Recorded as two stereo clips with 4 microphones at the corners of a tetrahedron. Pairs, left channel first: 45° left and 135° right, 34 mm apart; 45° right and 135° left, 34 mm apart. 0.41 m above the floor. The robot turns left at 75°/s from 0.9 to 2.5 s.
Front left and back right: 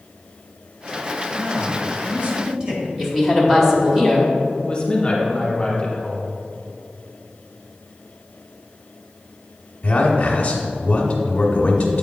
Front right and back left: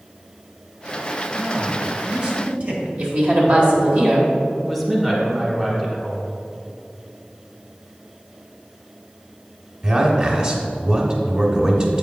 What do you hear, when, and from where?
1.3 s a man speaking: 105° right, 1.7 m; by 2.9 s 165° left, 1.7 m
3.0 s a woman speaking: 140° left, 1.5 m
4.7 s a man speaking: 35° left, 1.3 m
9.8 s a man speaking: 80° left, 1.3 m